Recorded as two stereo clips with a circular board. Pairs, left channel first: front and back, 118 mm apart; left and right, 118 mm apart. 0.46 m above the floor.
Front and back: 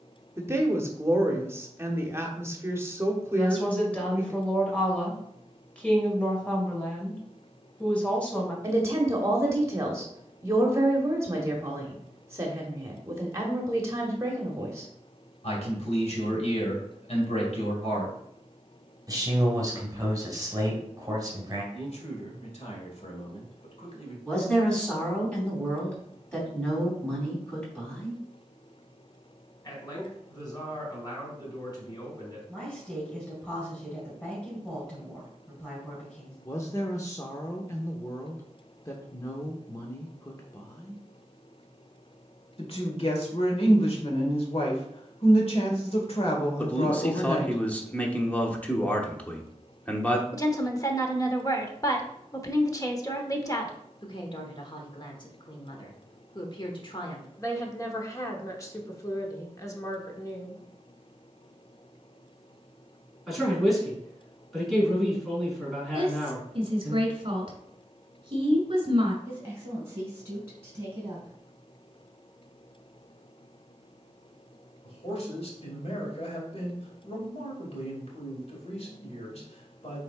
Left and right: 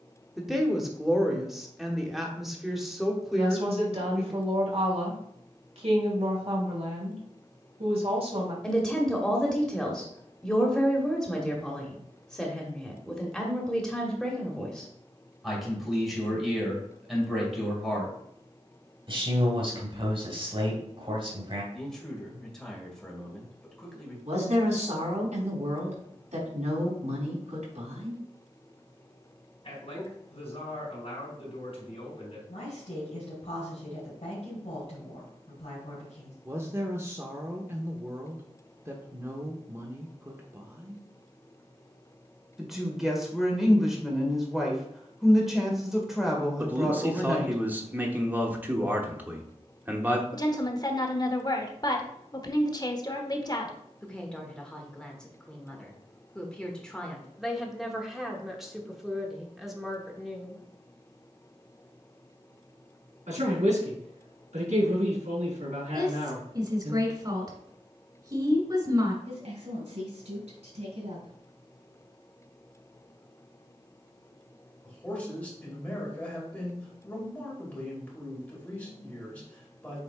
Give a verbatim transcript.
The day was glorious, and the atmosphere so clear. Thus was it done for Lord Alla, King of Northumberland, who was also a... And attend to all the details. Your very words, my dear Pauline, said Henriette, with an admirably timed break in her voice. I can please your ear and break your heart. The shingle was composed of slate, quartz, and granite. The intruder retired for a moment, but quickly... Was there a sorrow in the world that no money could buy? At length, the Tsar allowed the door to be opened. My stake is deposited at the bank in Baltimore, replied one of the kings. Was there a sorrow in the world that no money could buy? The two guests were an Englishman and his wife, whom the chances of travel had brought overnight. But Lucy thought he was making love too ardently, and by... The gentleman said not another word, but, opening the chaise door, leaped out. Fouquet darted a haughty glance at the Queen Mother, who appeared to triumph. They had never had much superfluity, as Margaret knew. I tried whiskey, but it gave relief only for about half an hour. This is his great fault. He was my... His Excellency stooped to take it up. The horses in America have been remarkably improved of recent years by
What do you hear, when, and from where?
0.4 s a woman speaking: 175° right, 1.1 m
3.3 s a woman speaking: 80° right, 2.5 m
8.6 s a woman speaking: 170° left, 1.2 m
15.4 s a man speaking: straight ahead, 2.5 m
19.1 s a man speaking: 125° right, 2 m
21.7 s a man speaking: 5° left, 2 m
24.2 s a woman speaking: 80° right, 3.5 m
29.6 s a man speaking: 55° left, 3.5 m
32.5 s a woman speaking: 80° left, 2.5 m
36.5 s a woman speaking: 40° right, 0.8 m
42.6 s a woman speaking: 5° right, 1.8 m
46.6 s a man speaking: 55° right, 1.0 m
50.3 s a woman speaking: 50° left, 1.0 m
54.0 s a woman speaking: 10° left, 1.4 m
57.4 s a woman speaking: 5° right, 1.1 m
63.3 s a man speaking: 90° right, 3.5 m
65.9 s a woman speaking: 140° right, 1.8 m
69.2 s a woman speaking: 110° right, 4 m
74.8 s a man speaking: 15° left, 2.5 m